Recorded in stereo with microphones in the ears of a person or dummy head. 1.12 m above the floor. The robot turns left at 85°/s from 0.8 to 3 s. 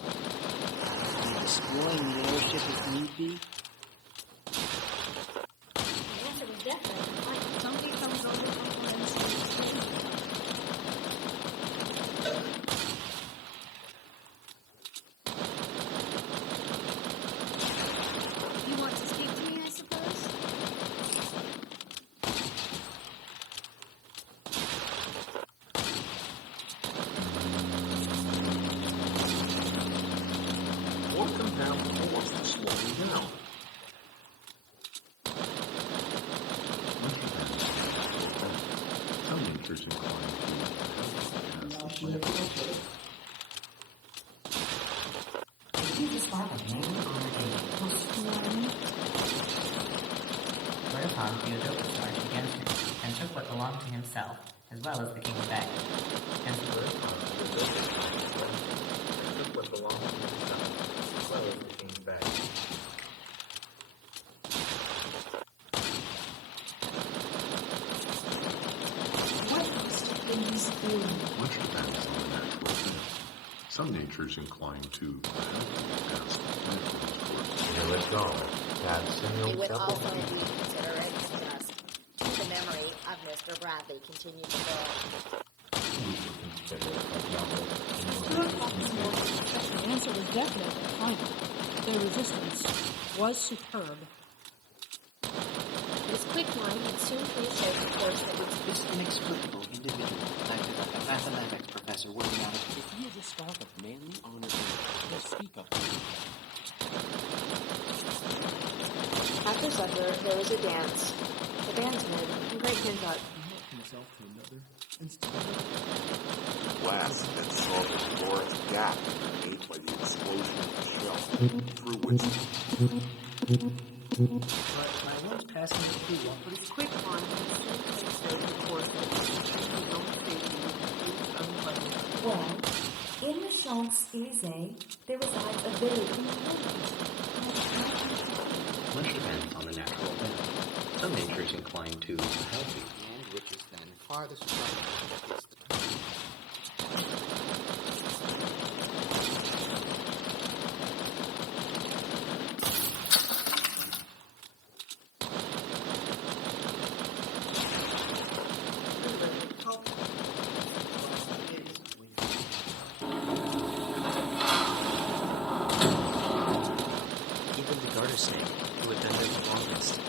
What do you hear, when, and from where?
1.2 s a man speaking: 115° left, 0.5 m; by 3.5 s 35° right, 0.5 m
6.1 s a woman speaking: 40° left (ahead or behind), 4 m
7.6 s a woman speaking: 80° left, 2 m
12.2 s a cowbell: 5° right (ahead or behind), 7 m
18.6 s a woman speaking: 50° left (ahead or behind), 0.7 m
21.0 s a crack: 70° left (ahead or behind), 1.8 m
27.2 s singing: 60° left (ahead or behind), 4.5 m
31.1 s a man speaking: 70° left (ahead or behind), 4 m
37.0 s a man speaking: 85° left, 1.9 m
41.5 s a man speaking: 5° right (ahead or behind), 8.5 m
45.8 s a woman speaking: 10° left (ahead or behind), 8.5 m
48.2 s a woman speaking: 20° right (ahead or behind), 0.7 m
50.9 s a man speaking: centre (ahead or behind), 7 m
56.7 s a man speaking: 65° left (ahead or behind), 4.5 m
63.0 s a finger snap: 45° left (ahead or behind), 3 m
69.4 s a woman speaking: 75° left (ahead or behind), 3.5 m
71.3 s a man speaking: 75° left (ahead or behind), 1.6 m
77.7 s a man speaking: 25° left (ahead or behind), 3 m
79.5 s a woman speaking: 20° right (ahead or behind), 0.9 m
86.0 s a man speaking: 10° left (ahead or behind), 5.5 m
88.1 s a woman speaking: 10° left (ahead or behind), 3 m
89.7 s a woman speaking: 30° left (ahead or behind), 0.9 m
96.1 s a woman speaking: 25° right (ahead or behind), 0.9 m
98.7 s a man speaking: 25° left (ahead or behind), 2.5 m
102.7 s a woman speaking: 30° left (ahead or behind), 1.0 m
109.5 s a woman speaking: 20° left (ahead or behind), 2 m
113.3 s a man speaking: 35° right (ahead or behind), 0.9 m
116.5 s a man speaking: 15° left (ahead or behind), 1.7 m
121.3 s an alarm: 5° left (ahead or behind), 1.1 m
124.7 s a man speaking: 70° left (ahead or behind), 3.5 m
126.5 s a woman speaking: 10° right (ahead or behind), 1.9 m
132.2 s a woman speaking: 15° right (ahead or behind), 4.5 m
136.2 s a woman speaking: 80° left, 3 m
138.9 s a man speaking: 5° left (ahead or behind), 2.5 m
142.9 s a man speaking: 20° right (ahead or behind), 0.9 m
147.0 s a snare drum: 55° left (ahead or behind), 8 m
152.6 s an explosion: 70° left (ahead or behind), 2 m
158.9 s a man speaking: 75° left (ahead or behind), 5.5 m
163.0 s a sliding door: centre (ahead or behind), 0.8 m
167.6 s a man speaking: 65° right (ahead or behind), 0.6 m